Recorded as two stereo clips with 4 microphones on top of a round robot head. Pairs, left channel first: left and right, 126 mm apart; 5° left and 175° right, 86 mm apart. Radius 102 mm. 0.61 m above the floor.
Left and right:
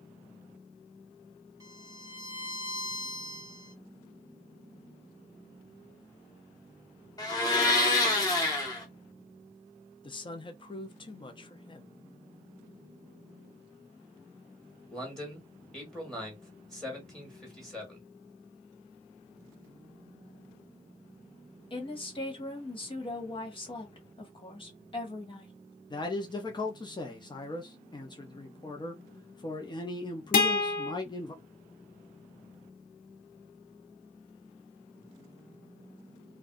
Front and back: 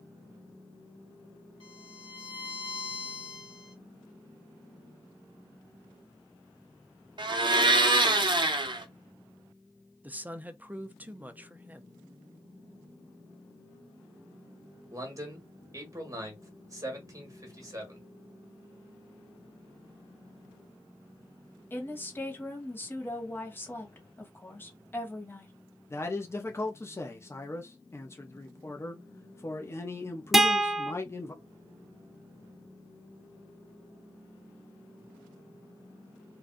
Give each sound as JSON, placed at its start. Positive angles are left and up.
{"t": 1.6, "sound": "a violin", "azimuth_deg": -25, "distance_m": 1.9}
{"t": 7.2, "sound": "a blender", "azimuth_deg": 155, "distance_m": 0.9}
{"t": 10.0, "sound": "a woman speaking", "azimuth_deg": 120, "distance_m": 0.7}
{"t": 14.9, "sound": "a man speaking", "azimuth_deg": 175, "distance_m": 1.5}
{"t": 21.7, "sound": "a woman speaking", "azimuth_deg": 60, "distance_m": 1.6}
{"t": 25.9, "sound": "a man speaking", "azimuth_deg": 50, "distance_m": 0.8}
{"t": 30.3, "sound": "a guitar", "azimuth_deg": 95, "distance_m": 0.7}